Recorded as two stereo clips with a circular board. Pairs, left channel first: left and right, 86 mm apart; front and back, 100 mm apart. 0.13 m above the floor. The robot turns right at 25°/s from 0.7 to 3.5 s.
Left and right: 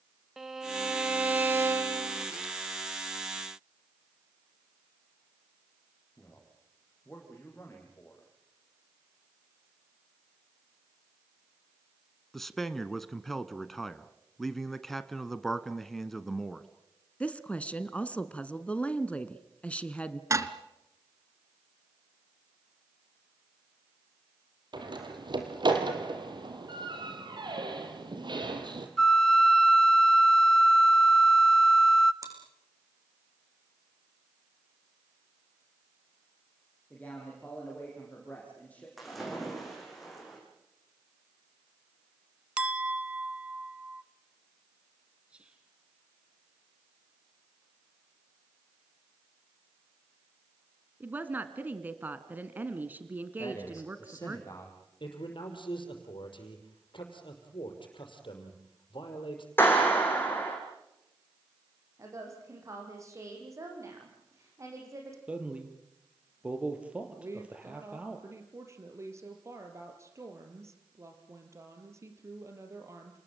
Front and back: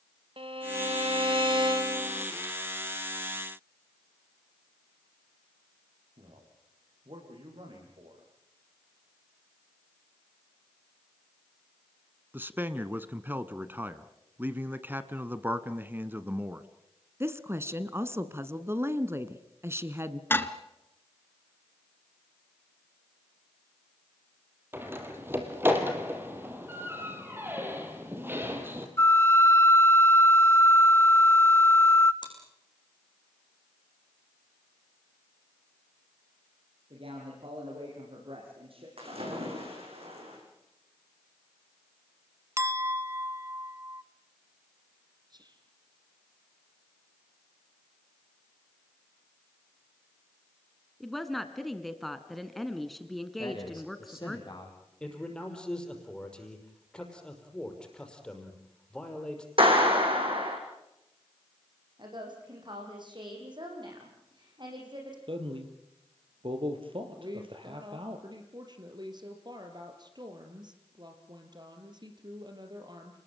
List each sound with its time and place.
0.4 s a violin: 175° right, 1.6 m; by 2.2 s 135° right, 1.6 m
6.2 s a man speaking: 160° left, 7 m
12.3 s a man speaking: 175° left, 1.0 m
17.2 s a woman speaking: 150° left, 1.2 m
20.3 s dishes clattering: 60° right, 1.1 m
24.7 s a door slam: 115° right, 3 m
29.0 s a flute: 10° left, 1.0 m
32.2 s chewing: 40° right, 6 m
36.9 s a man speaking: 160° left, 7 m
39.0 s a splash: straight behind, 8.5 m
42.6 s a clink: 150° right, 0.7 m
45.3 s whispering: 165° right, 1.6 m
51.0 s a woman speaking: 85° right, 1.2 m
53.4 s a man speaking: 35° left, 5 m
55.0 s a man speaking: 80° left, 5.5 m
59.6 s a clap: 155° left, 5.5 m
62.0 s a woman speaking: 145° right, 8 m
65.3 s a man speaking: 165° right, 3.5 m
67.2 s a woman speaking: 145° right, 3.5 m